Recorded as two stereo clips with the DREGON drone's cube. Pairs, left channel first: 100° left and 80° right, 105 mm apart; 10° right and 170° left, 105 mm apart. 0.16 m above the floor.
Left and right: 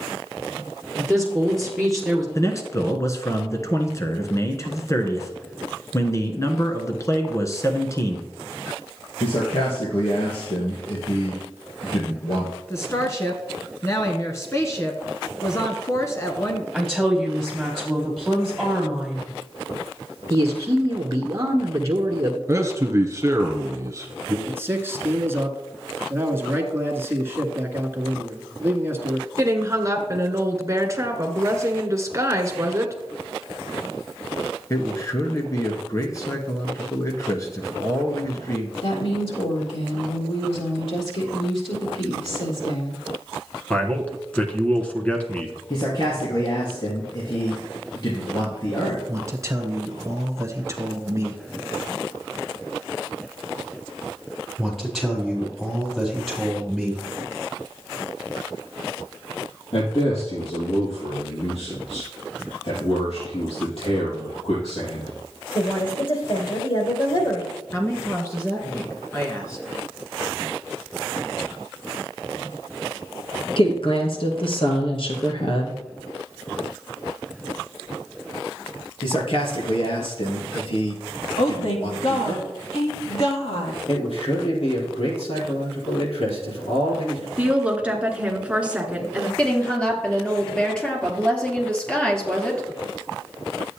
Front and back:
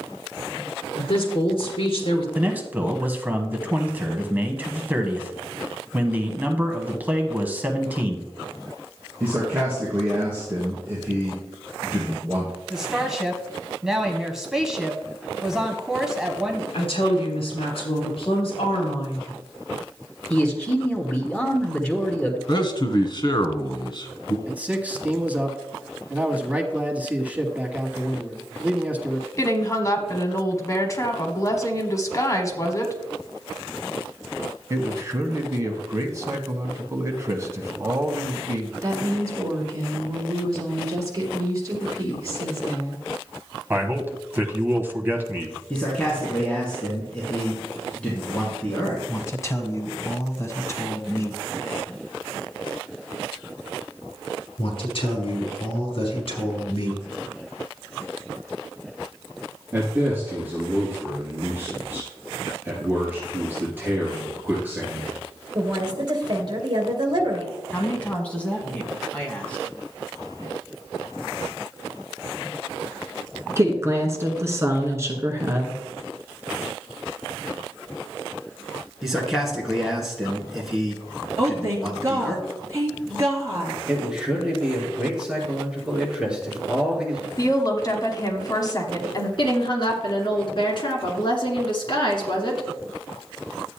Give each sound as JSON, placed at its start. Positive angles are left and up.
{"t": 1.0, "sound": "a woman speaking", "azimuth_deg": 10, "distance_m": 2.5}
{"t": 2.4, "sound": "a man speaking", "azimuth_deg": 115, "distance_m": 1.2}
{"t": 9.2, "sound": "a man speaking", "azimuth_deg": 105, "distance_m": 2.5}
{"t": 12.7, "sound": "a woman speaking", "azimuth_deg": 90, "distance_m": 1.1}
{"t": 16.7, "sound": "a woman speaking", "azimuth_deg": 15, "distance_m": 4.5}
{"t": 20.3, "sound": "a man speaking", "azimuth_deg": -90, "distance_m": 1.3}
{"t": 22.5, "sound": "a man speaking", "azimuth_deg": -30, "distance_m": 1.8}
{"t": 24.5, "sound": "a man speaking", "azimuth_deg": -125, "distance_m": 1.4}
{"t": 29.4, "sound": "a woman speaking", "azimuth_deg": -45, "distance_m": 1.4}
{"t": 34.7, "sound": "a man speaking", "azimuth_deg": 130, "distance_m": 1.5}
{"t": 38.8, "sound": "a woman speaking", "azimuth_deg": 115, "distance_m": 4.0}
{"t": 43.7, "sound": "a man speaking", "azimuth_deg": 145, "distance_m": 1.0}
{"t": 45.7, "sound": "a man speaking", "azimuth_deg": 65, "distance_m": 2.5}
{"t": 49.1, "sound": "a man speaking", "azimuth_deg": -50, "distance_m": 1.7}
{"t": 54.6, "sound": "a man speaking", "azimuth_deg": 10, "distance_m": 4.5}
{"t": 59.7, "sound": "a man speaking", "azimuth_deg": 100, "distance_m": 4.0}
{"t": 65.5, "sound": "a woman speaking", "azimuth_deg": 130, "distance_m": 3.0}
{"t": 67.7, "sound": "a woman speaking", "azimuth_deg": 60, "distance_m": 2.0}
{"t": 73.6, "sound": "a woman speaking", "azimuth_deg": 110, "distance_m": 1.9}
{"t": 79.0, "sound": "a man speaking", "azimuth_deg": 85, "distance_m": 3.0}
{"t": 81.4, "sound": "a woman speaking", "azimuth_deg": 110, "distance_m": 3.0}
{"t": 83.9, "sound": "a man speaking", "azimuth_deg": 90, "distance_m": 4.5}
{"t": 87.4, "sound": "a woman speaking", "azimuth_deg": -10, "distance_m": 1.6}
{"t": 89.4, "sound": "a woman speaking", "azimuth_deg": 20, "distance_m": 2.5}